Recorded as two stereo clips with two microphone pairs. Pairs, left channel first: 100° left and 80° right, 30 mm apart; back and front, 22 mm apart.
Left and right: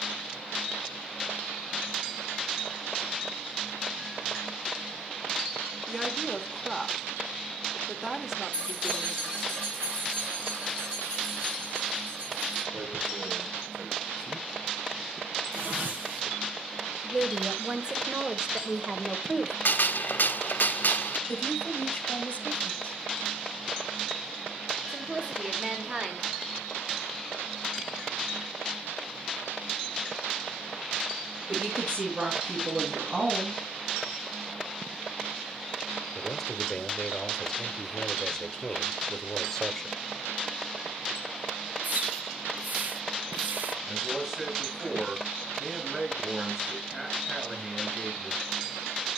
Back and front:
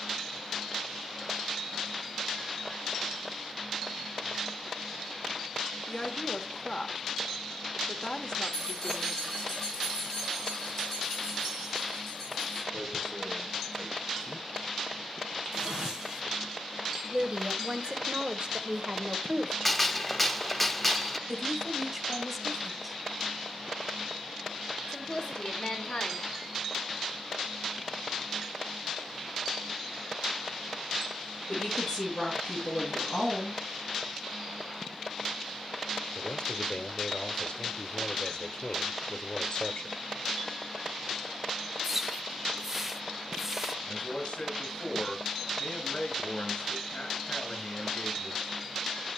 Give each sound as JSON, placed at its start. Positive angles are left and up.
{"t": 5.9, "sound": "a woman speaking", "azimuth_deg": -150, "distance_m": 1.2}
{"t": 8.5, "sound": "keys jangling", "azimuth_deg": -105, "distance_m": 9.0}
{"t": 12.7, "sound": "tearing paper", "azimuth_deg": -65, "distance_m": 4.0}
{"t": 17.0, "sound": "a woman speaking", "azimuth_deg": -20, "distance_m": 1.2}
{"t": 19.6, "sound": "a gunshot", "azimuth_deg": 90, "distance_m": 0.8}
{"t": 21.3, "sound": "a woman speaking", "azimuth_deg": 75, "distance_m": 1.4}
{"t": 24.9, "sound": "a woman speaking", "azimuth_deg": -125, "distance_m": 3.0}
{"t": 31.5, "sound": "a woman speaking", "azimuth_deg": -105, "distance_m": 8.5}
{"t": 36.1, "sound": "a man speaking", "azimuth_deg": 175, "distance_m": 1.1}
{"t": 41.8, "sound": "a splash", "azimuth_deg": -75, "distance_m": 0.6}
{"t": 43.9, "sound": "a man speaking", "azimuth_deg": -145, "distance_m": 4.5}